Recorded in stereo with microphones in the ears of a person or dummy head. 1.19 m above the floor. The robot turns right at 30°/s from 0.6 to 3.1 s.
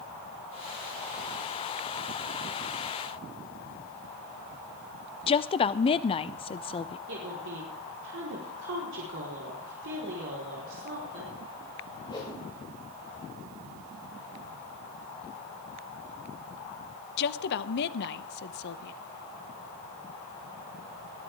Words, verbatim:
Just about midnight, said Sylvie. It would be kind of conjugal or filial or something. Just about midnight, said Sylvia.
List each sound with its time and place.
5.3 s a woman speaking: 30° left (ahead or behind), 0.5 m
7.1 s a woman speaking: 65° right (ahead or behind), 4 m
12.1 s a whoosh: 25° left (ahead or behind), 7.5 m
17.2 s a woman speaking: 55° left (ahead or behind), 0.9 m